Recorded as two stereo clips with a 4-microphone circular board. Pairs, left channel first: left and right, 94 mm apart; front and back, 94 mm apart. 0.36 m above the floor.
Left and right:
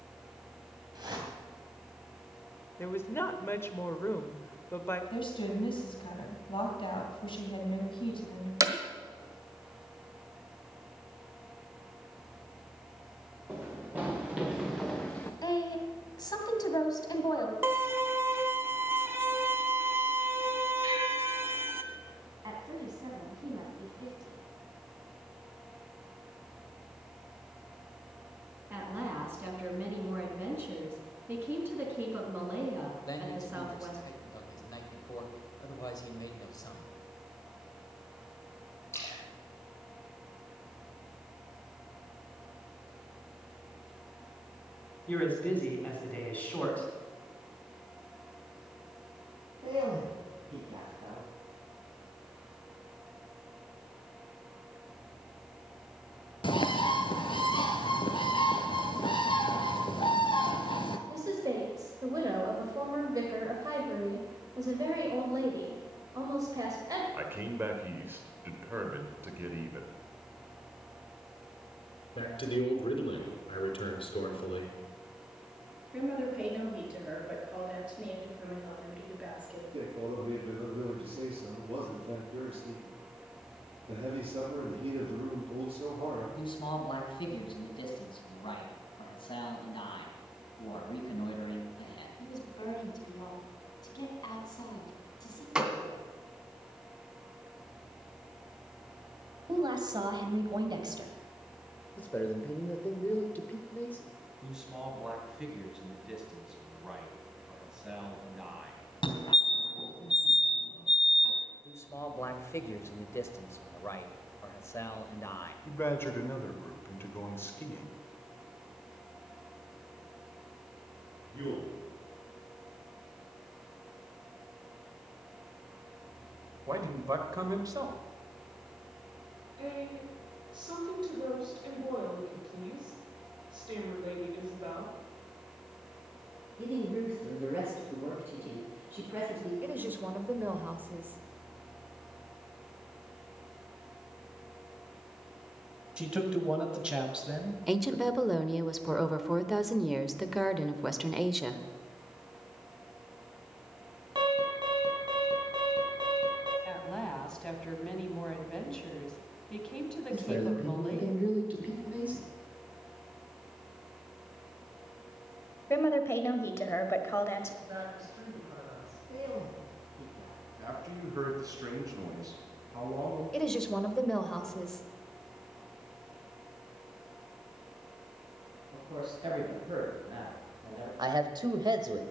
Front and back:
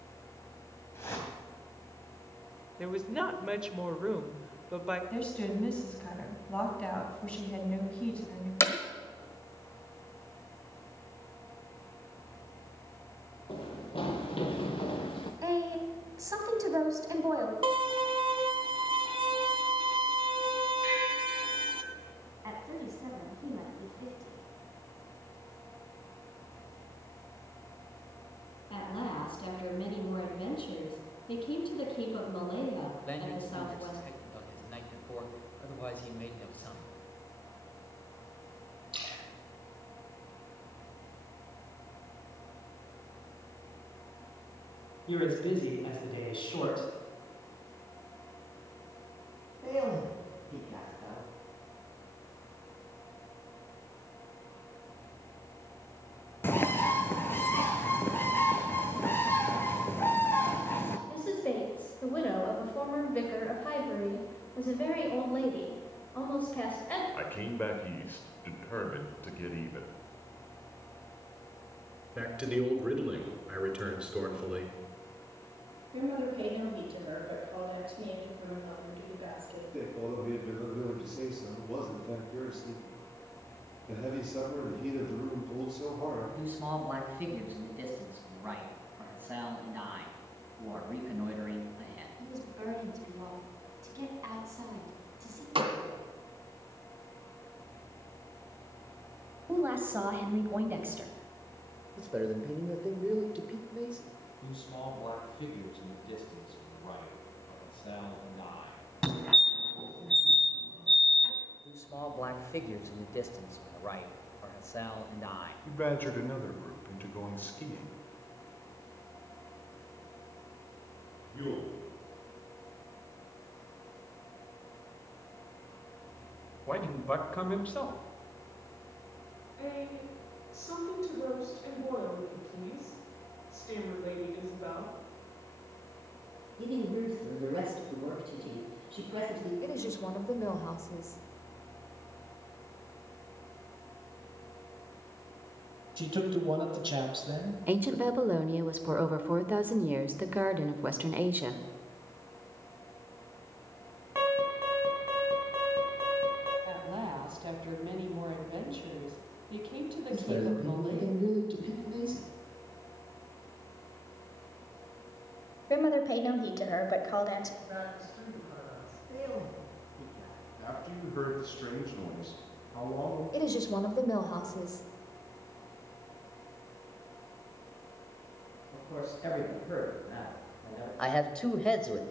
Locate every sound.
0.9 s a whoosh: 60° right, 3 m
2.8 s a woman speaking: 110° left, 0.9 m
5.1 s a woman speaking: 75° left, 3 m
8.6 s hammering: 55° right, 1.4 m
13.5 s running footsteps: 25° right, 3 m; by 15.3 s 20° left, 1.6 m
15.4 s a woman speaking: 130° left, 2 m
17.6 s a violin: 155° right, 0.7 m
20.8 s a bell: 130° right, 2.0 m
22.4 s a woman speaking: 130° right, 2.5 m
28.7 s a woman speaking: 25° right, 4 m
33.0 s a man speaking: 65° left, 2.0 m
38.9 s a splash: 155° left, 3.5 m
45.1 s a man speaking: 10° left, 2.5 m
49.6 s a man speaking: 105° right, 3 m
56.4 s a bird: 65° left, 0.9 m
61.1 s a woman speaking: 65° right, 1.9 m
67.1 s a man speaking: 50° right, 1.4 m
72.2 s a man speaking: 100° left, 4 m
75.9 s a woman speaking: 165° right, 6 m
79.7 s a man speaking: 100° right, 7.5 m
86.3 s a man speaking: 110° left, 3 m
92.2 s a woman speaking: 130° left, 3.5 m
95.5 s a gunshot: 170° right, 1.7 m
99.5 s a woman speaking: 115° right, 2 m
102.0 s a man speaking: 125° left, 1.0 m
104.4 s a man speaking: 10° right, 2 m
109.0 s a fire alarm: 85° left, 3.5 m
111.6 s a man speaking: 45° left, 1.2 m
115.7 s a man speaking: 50° left, 1.6 m
121.3 s a man speaking: 60° right, 5 m
126.7 s a man speaking: 70° right, 1.4 m
129.6 s a woman speaking: 60° right, 6.5 m
136.6 s a woman speaking: 160° right, 6 m
139.6 s a woman speaking: 35° right, 1.3 m
146.0 s a man speaking: 170° right, 1.7 m
147.7 s a woman speaking: 175° right, 0.9 m
154.2 s an alarm: 120° right, 3 m
156.7 s a woman speaking: 170° left, 2.5 m
160.1 s a man speaking: 165° right, 3.5 m
165.7 s a woman speaking: 35° left, 1.4 m
167.6 s a woman speaking: 130° right, 2 m
169.1 s a man speaking: 115° right, 6 m
170.6 s a man speaking: 40° right, 3.5 m
173.3 s a woman speaking: 10° left, 1.3 m
178.7 s a man speaking: 55° right, 6 m
181.0 s a man speaking: 80° right, 1.2 m